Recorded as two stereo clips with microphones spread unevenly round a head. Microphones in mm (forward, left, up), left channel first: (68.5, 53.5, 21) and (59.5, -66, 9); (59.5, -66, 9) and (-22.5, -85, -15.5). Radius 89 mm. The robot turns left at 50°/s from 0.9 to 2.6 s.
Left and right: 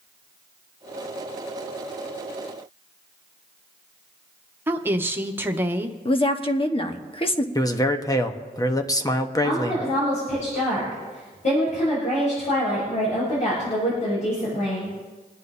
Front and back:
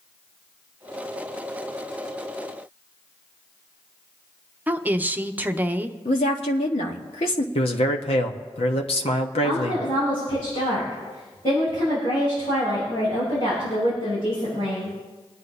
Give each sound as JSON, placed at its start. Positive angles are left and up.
{"t": 4.7, "sound": "a woman speaking", "azimuth_deg": -150, "distance_m": 0.8}
{"t": 6.0, "sound": "a woman speaking", "azimuth_deg": 40, "distance_m": 1.4}
{"t": 7.5, "sound": "a man speaking", "azimuth_deg": 25, "distance_m": 1.2}
{"t": 9.4, "sound": "a woman speaking", "azimuth_deg": 70, "distance_m": 8.0}